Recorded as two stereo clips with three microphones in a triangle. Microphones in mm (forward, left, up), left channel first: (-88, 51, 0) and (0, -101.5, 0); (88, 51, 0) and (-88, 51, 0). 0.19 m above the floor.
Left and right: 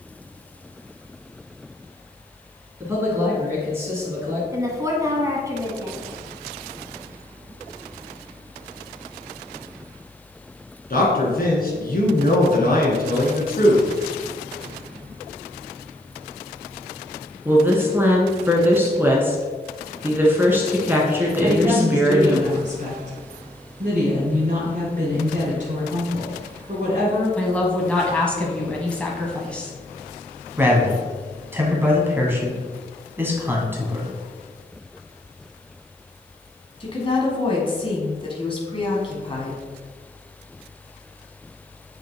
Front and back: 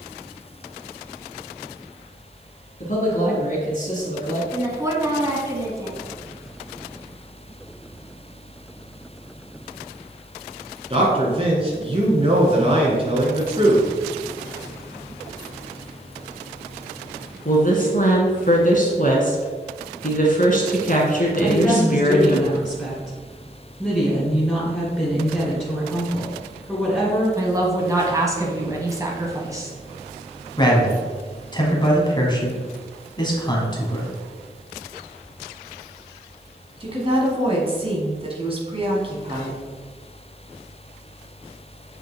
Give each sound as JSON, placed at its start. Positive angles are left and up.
{"t": 2.8, "sound": "a man speaking", "azimuth_deg": 10, "distance_m": 2.5}
{"t": 4.5, "sound": "a woman speaking", "azimuth_deg": -120, "distance_m": 1.4}
{"t": 10.9, "sound": "a man speaking", "azimuth_deg": 125, "distance_m": 1.9}
{"t": 17.4, "sound": "a woman speaking", "azimuth_deg": 15, "distance_m": 1.6}
{"t": 21.4, "sound": "a woman speaking", "azimuth_deg": -85, "distance_m": 1.9}
{"t": 27.4, "sound": "a woman speaking", "azimuth_deg": -170, "distance_m": 1.2}
{"t": 30.6, "sound": "a man speaking", "azimuth_deg": 0, "distance_m": 1.3}
{"t": 36.8, "sound": "a woman speaking", "azimuth_deg": 150, "distance_m": 1.6}